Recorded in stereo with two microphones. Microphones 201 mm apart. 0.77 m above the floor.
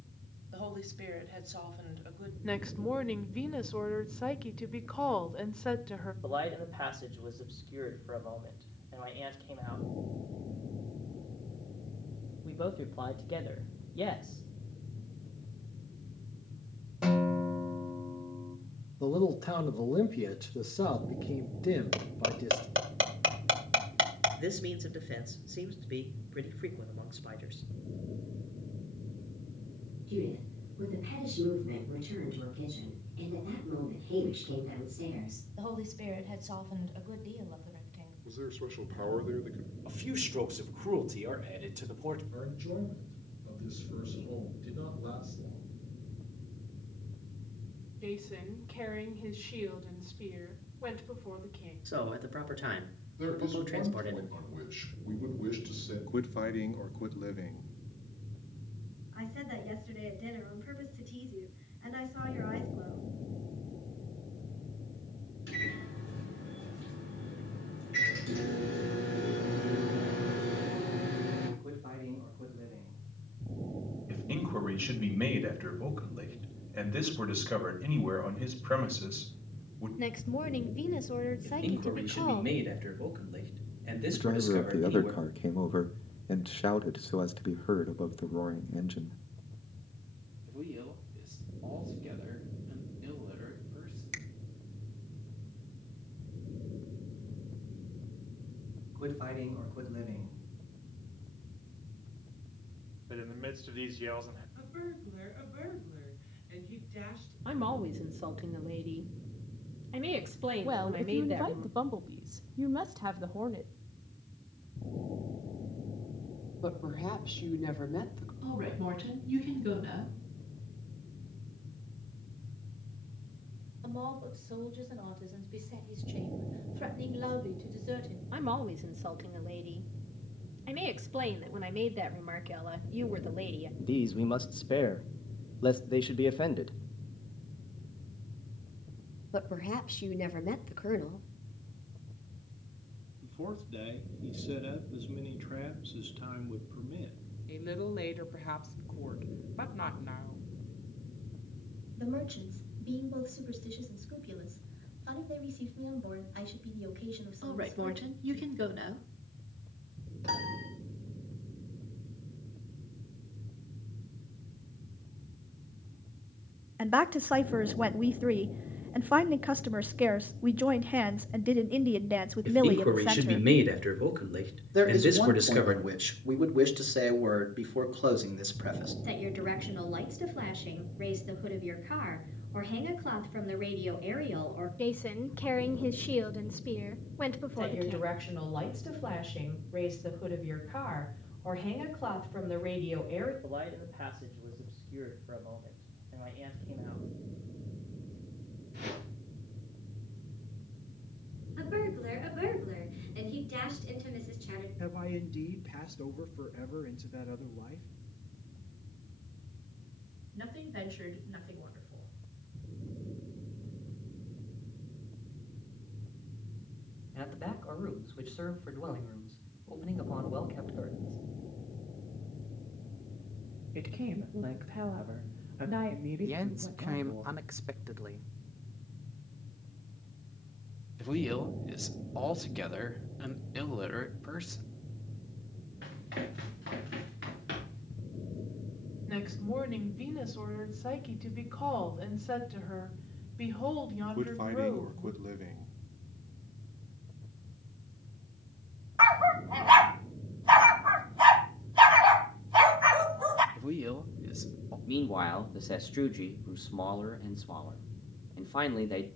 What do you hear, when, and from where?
0.5 s a woman speaking: 60° right (ahead or behind), 1.8 m
2.4 s a woman speaking: 5° left (ahead or behind), 0.7 m
6.2 s a man speaking: 20° right (ahead or behind), 2.5 m
12.4 s a man speaking: 20° left (ahead or behind), 0.8 m
17.0 s a guitar: 5° right (ahead or behind), 3 m
19.0 s a man speaking: 20° left (ahead or behind), 1.0 m
21.9 s cutlery clinking: 80° right, 1.6 m
24.4 s a man speaking: 65° right (ahead or behind), 2.5 m
30.1 s a woman speaking: 70° right (ahead or behind), 9 m
35.6 s a woman speaking: 35° right (ahead or behind), 3.5 m
38.2 s a man speaking: 75° right (ahead or behind), 1.8 m
39.9 s a man speaking: 35° right (ahead or behind), 2 m
42.3 s a man speaking: 75° right (ahead or behind), 7.5 m
48.0 s a woman speaking: 10° right (ahead or behind), 3 m
51.9 s a man speaking: 70° right (ahead or behind), 2 m
53.2 s a man speaking: 65° right (ahead or behind), 7 m
56.1 s a man speaking: 60° left (ahead or behind), 0.9 m
59.1 s a woman speaking: 85° right, 6 m
65.5 s a microwave: 75° right (ahead or behind), 8.5 m
71.6 s a man speaking: 55° right (ahead or behind), 4 m
74.1 s a man speaking: 10° right (ahead or behind), 3.5 m
80.0 s a woman speaking: 40° left (ahead or behind), 0.9 m
81.4 s a man speaking: 50° right (ahead or behind), 3.5 m
84.1 s a man speaking: 30° left (ahead or behind), 0.8 m
90.5 s a man speaking: 45° right (ahead or behind), 1.9 m
94.1 s a finger snap: 35° right (ahead or behind), 0.9 m
99.0 s a man speaking: 40° right (ahead or behind), 5 m
103.1 s a man speaking: 25° right (ahead or behind), 1.8 m
104.5 s a woman speaking: 80° right, 8 m
107.5 s a woman speaking: 30° right (ahead or behind), 0.8 m
110.6 s a woman speaking: 20° right (ahead or behind), 0.6 m
116.6 s a woman speaking: 20° left (ahead or behind), 1.4 m
118.4 s a woman speaking: 50° right (ahead or behind), 7 m
123.8 s a woman speaking: 45° right (ahead or behind), 3.5 m
128.3 s a woman speaking: 35° right (ahead or behind), 1.1 m
133.8 s a man speaking: 25° left (ahead or behind), 0.7 m
139.3 s a woman speaking: 45° left (ahead or behind), 0.9 m
143.2 s a man speaking: 35° right (ahead or behind), 1.5 m
147.5 s a woman speaking: 55° left (ahead or behind), 1.1 m
152.0 s a woman speaking: 75° right (ahead or behind), 3 m
157.4 s a woman speaking: 75° right (ahead or behind), 1.5 m
160.2 s a piano: 55° right (ahead or behind), 3.5 m
166.8 s a woman speaking: 10° right (ahead or behind), 0.5 m
172.4 s a man speaking: 70° right (ahead or behind), 2.0 m
174.7 s a man speaking: 70° right (ahead or behind), 1.8 m
179.0 s a woman speaking: 65° right (ahead or behind), 3 m
184.8 s a woman speaking: 10° left (ahead or behind), 0.7 m
187.6 s a woman speaking: centre (ahead or behind), 3.5 m
193.4 s a man speaking: 40° right (ahead or behind), 1.2 m
198.7 s a whoosh: 55° right (ahead or behind), 5 m
201.6 s a woman speaking: 70° right (ahead or behind), 8.5 m
204.8 s a man speaking: 55° left (ahead or behind), 0.8 m
210.3 s a woman speaking: 80° right, 6 m
217.1 s a man speaking: 5° left (ahead or behind), 3 m
223.8 s a woman speaking: 45° right (ahead or behind), 1.0 m
226.2 s a man speaking: 15° right (ahead or behind), 0.5 m
231.0 s a man speaking: centre (ahead or behind), 1.0 m
235.8 s running footsteps: 65° right (ahead or behind), 6 m; by 237.8 s 70° right (ahead or behind), 6.5 m
239.1 s a woman speaking: centre (ahead or behind), 2.5 m
244.1 s a man speaking: 40° right (ahead or behind), 1.1 m
249.0 s a dog barking: 25° right (ahead or behind), 0.8 m
253.6 s a man speaking: 15° right (ahead or behind), 0.6 m
254.9 s a man speaking: 20° left (ahead or behind), 1.3 m